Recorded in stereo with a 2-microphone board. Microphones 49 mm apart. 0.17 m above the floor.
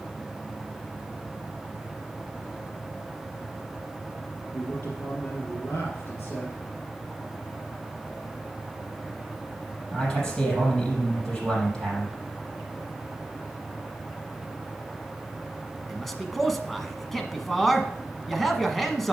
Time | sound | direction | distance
4.5 | a man speaking | 35° left (ahead or behind) | 2.5 m
9.9 | a man speaking | 15° left (ahead or behind) | 4.5 m
15.9 | a man speaking | 5° left (ahead or behind) | 1.1 m